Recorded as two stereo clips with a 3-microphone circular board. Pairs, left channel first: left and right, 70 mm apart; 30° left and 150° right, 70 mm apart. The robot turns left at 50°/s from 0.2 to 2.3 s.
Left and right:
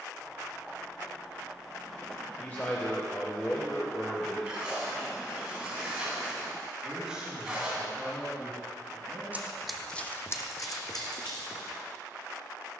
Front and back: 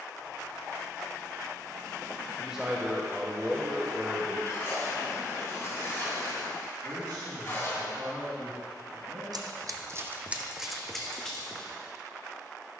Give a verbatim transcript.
He's either a warrior or a witch. Very soon, the child will...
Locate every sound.
2.4 s a man speaking: 135° left, 1.0 m
4.5 s a splash: 15° right, 2.5 m
6.8 s a man speaking: 165° right, 3 m
9.3 s running footsteps: 155° right, 0.9 m; by 11.7 s 105° left, 1.9 m